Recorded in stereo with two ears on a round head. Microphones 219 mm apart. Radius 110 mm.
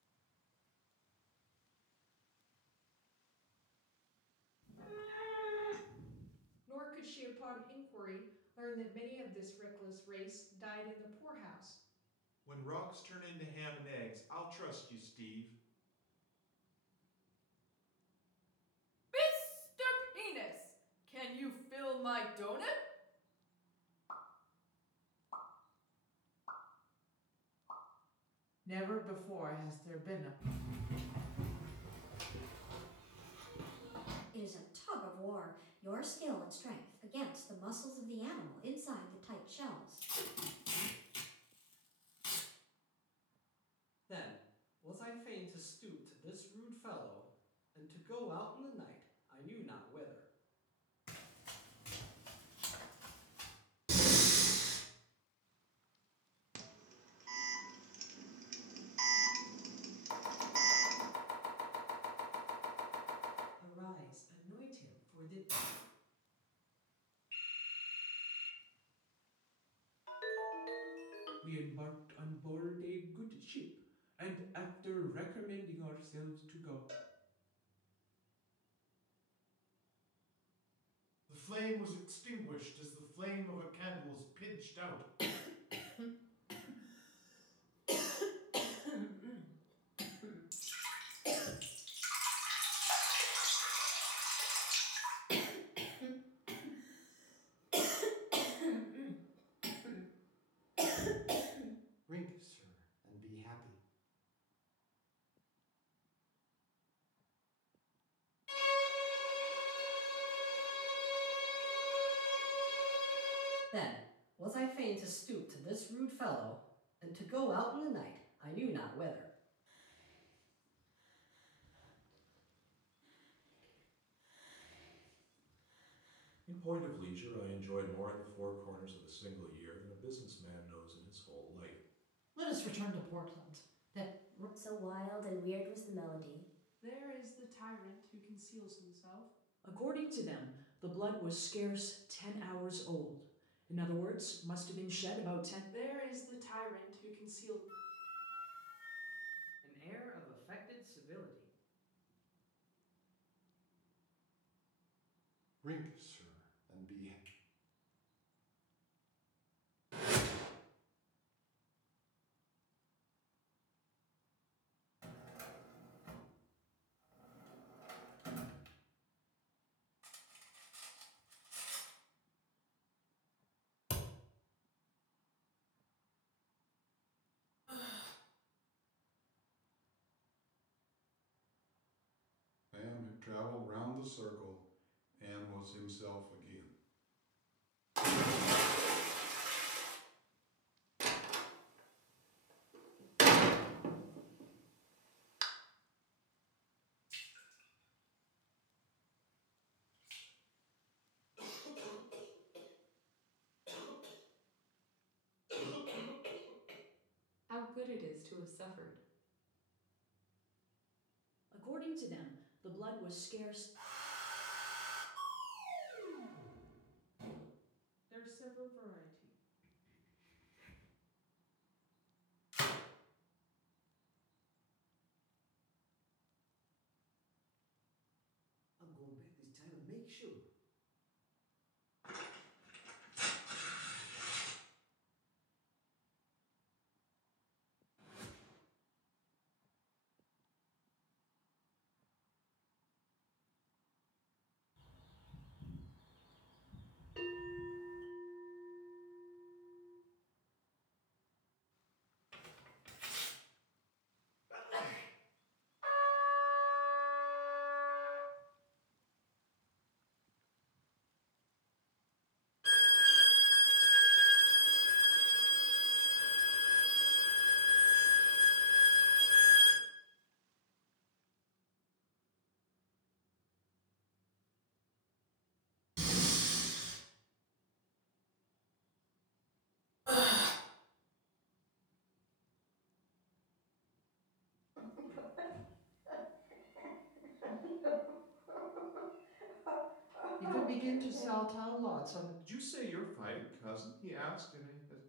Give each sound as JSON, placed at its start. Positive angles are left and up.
{"t": 4.6, "sound": "a cat meowing", "side_deg": 70, "distance_m": 0.6}
{"t": 6.7, "sound": "a woman speaking", "side_deg": 0, "distance_m": 1.3}
{"t": 12.5, "sound": "a man speaking", "side_deg": 40, "distance_m": 0.9}
{"t": 19.1, "sound": "a shout", "side_deg": 0, "distance_m": 0.8}
{"t": 24.1, "sound": "a pop", "side_deg": 30, "distance_m": 1.0}
{"t": 28.6, "sound": "a woman speaking", "side_deg": 0, "distance_m": 2.0}
{"t": 30.4, "sound": "running footsteps", "side_deg": -20, "distance_m": 2.0}
{"t": 34.3, "sound": "a woman speaking", "side_deg": -5, "distance_m": 2.0}
{"t": 40.0, "sound": "tape being pulled", "side_deg": 20, "distance_m": 0.5}
{"t": 44.1, "sound": "a man speaking", "side_deg": 10, "distance_m": 1.0}
{"t": 51.1, "sound": "running footsteps", "side_deg": 40, "distance_m": 1.6}
{"t": 53.9, "sound": "breathing", "side_deg": -25, "distance_m": 1.0}
{"t": 56.5, "sound": "an alarm", "side_deg": -30, "distance_m": 0.5}
{"t": 60.1, "sound": "chopping", "side_deg": 75, "distance_m": 1.0}
{"t": 63.6, "sound": "a woman speaking", "side_deg": 25, "distance_m": 2.0}
{"t": 65.5, "sound": "a hiss", "side_deg": -25, "distance_m": 1.7}
{"t": 67.3, "sound": "a phone ringing", "side_deg": 10, "distance_m": 1.7}
{"t": 70.1, "sound": "a ringtone", "side_deg": 30, "distance_m": 0.9}
{"t": 71.4, "sound": "a woman speaking", "side_deg": -10, "distance_m": 2.0}
{"t": 76.9, "sound": "a cowbell", "side_deg": -20, "distance_m": 0.7}
{"t": 81.3, "sound": "a man speaking", "side_deg": -20, "distance_m": 1.8}
{"t": 85.2, "sound": "a cough", "side_deg": 20, "distance_m": 0.8}
{"t": 90.5, "sound": "dripping", "side_deg": 0, "distance_m": 1.7}
{"t": 95.3, "sound": "a cough", "side_deg": -5, "distance_m": 1.1}
{"t": 102.1, "sound": "a man speaking", "side_deg": -20, "distance_m": 0.8}
{"t": 108.5, "sound": "a violin", "side_deg": 80, "distance_m": 1.0}
{"t": 113.7, "sound": "a man speaking", "side_deg": -5, "distance_m": 2.0}
{"t": 119.7, "sound": "whispering", "side_deg": -25, "distance_m": 1.3}
{"t": 126.5, "sound": "a man speaking", "side_deg": -25, "distance_m": 1.5}
{"t": 132.4, "sound": "a man speaking", "side_deg": -45, "distance_m": 1.1}
{"t": 134.6, "sound": "a woman speaking", "side_deg": 10, "distance_m": 1.4}
{"t": 136.8, "sound": "a woman speaking", "side_deg": 0, "distance_m": 2.5}
{"t": 139.6, "sound": "a woman speaking", "side_deg": -10, "distance_m": 0.7}
{"t": 145.7, "sound": "a woman speaking", "side_deg": 25, "distance_m": 1.7}
{"t": 147.7, "sound": "a flute", "side_deg": 40, "distance_m": 0.6}
{"t": 149.6, "sound": "a man speaking", "side_deg": -10, "distance_m": 0.9}
{"t": 155.6, "sound": "a man speaking", "side_deg": -25, "distance_m": 0.9}
{"t": 157.2, "sound": "a finger snap", "side_deg": 20, "distance_m": 2.5}
{"t": 159.9, "sound": "a whoosh", "side_deg": -50, "distance_m": 0.8}
{"t": 165.0, "sound": "a drawer", "side_deg": -15, "distance_m": 0.8}
{"t": 170.0, "sound": "cutlery clinking", "side_deg": -10, "distance_m": 1.0}
{"t": 173.9, "sound": "a thud", "side_deg": 25, "distance_m": 0.8}
{"t": 177.7, "sound": "breathing", "side_deg": -5, "distance_m": 2.0}
{"t": 182.7, "sound": "a man speaking", "side_deg": -35, "distance_m": 1.1}
{"t": 188.0, "sound": "a splash", "side_deg": -30, "distance_m": 0.8}
{"t": 191.0, "sound": "a door slam", "side_deg": -30, "distance_m": 0.5}
{"t": 197.1, "sound": "a splash", "side_deg": -10, "distance_m": 2.0}
{"t": 201.4, "sound": "a cough", "side_deg": 25, "distance_m": 1.7}
{"t": 207.5, "sound": "a woman speaking", "side_deg": -30, "distance_m": 0.9}
{"t": 211.5, "sound": "a woman speaking", "side_deg": -15, "distance_m": 0.8}
{"t": 213.8, "sound": "a hair dryer", "side_deg": -50, "distance_m": 0.9}
{"t": 215.2, "sound": "crushing", "side_deg": -40, "distance_m": 0.9}
{"t": 218.1, "sound": "a woman speaking", "side_deg": -25, "distance_m": 2.0}
{"t": 219.6, "sound": "a crack", "side_deg": 0, "distance_m": 1.8}
{"t": 222.5, "sound": "a gunshot", "side_deg": 45, "distance_m": 1.1}
{"t": 228.8, "sound": "a man speaking", "side_deg": -20, "distance_m": 1.1}
{"t": 232.0, "sound": "tearing paper", "side_deg": 10, "distance_m": 1.9}
{"t": 238.0, "sound": "a whoosh", "side_deg": 5, "distance_m": 1.6}
{"t": 244.8, "sound": "a bird", "side_deg": 55, "distance_m": 1.2}
{"t": 247.2, "sound": "a bell", "side_deg": 5, "distance_m": 1.7}
{"t": 252.3, "sound": "tearing paper", "side_deg": -5, "distance_m": 1.3}
{"t": 254.5, "sound": "a sneeze", "side_deg": 45, "distance_m": 1.2}
{"t": 255.8, "sound": "a trumpet", "side_deg": 20, "distance_m": 1.9}
{"t": 262.6, "sound": "a violin", "side_deg": 10, "distance_m": 2.0}
{"t": 276.0, "sound": "breathing", "side_deg": -30, "distance_m": 1.5}
{"t": 280.1, "sound": "breathing", "side_deg": -10, "distance_m": 1.5}
{"t": 284.8, "sound": "laughter", "side_deg": -15, "distance_m": 1.1}
{"t": 290.4, "sound": "a woman speaking", "side_deg": 10, "distance_m": 1.0}
{"t": 292.4, "sound": "a man speaking", "side_deg": -10, "distance_m": 1.0}